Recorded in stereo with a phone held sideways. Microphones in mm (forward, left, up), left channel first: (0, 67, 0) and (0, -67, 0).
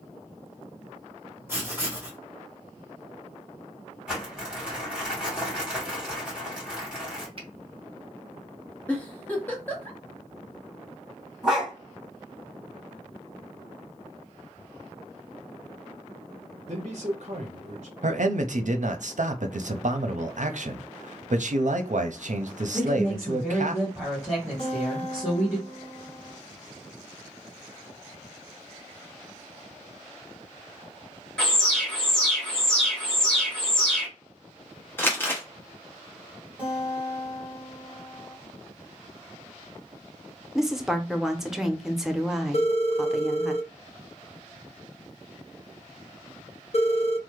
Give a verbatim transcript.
Then be so kind, Bridget. Her enmity did not stop at this abominable action, but she likewise changed the slave into a very good pyrotechnics there, so we do. Missus Barker wants a drink, and so do I, called the young husband.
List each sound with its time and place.
1.5 s writing: 20° right (ahead or behind), 1.8 m
4.1 s crumpling: 5° right (ahead or behind), 2 m
7.4 s a finger snap: 40° right (ahead or behind), 0.9 m
8.9 s a giggle: 10° left (ahead or behind), 1.1 m
11.4 s a dog barking: centre (ahead or behind), 2.5 m
16.7 s a man speaking: 55° right (ahead or behind), 0.7 m
18.0 s a man speaking: 65° right (ahead or behind), 0.5 m
22.7 s a woman speaking: centre (ahead or behind), 1.7 m
24.6 s a guitar: 45° left (ahead or behind), 1.6 m
31.4 s an alarm: 5° left (ahead or behind), 1.6 m
35.0 s crumpling: 15° left (ahead or behind), 1.0 m
36.6 s a guitar: 10° right (ahead or behind), 1.8 m
40.5 s a woman speaking: 5° right (ahead or behind), 0.6 m
42.5 s a phone ringing: 50° left (ahead or behind), 0.7 m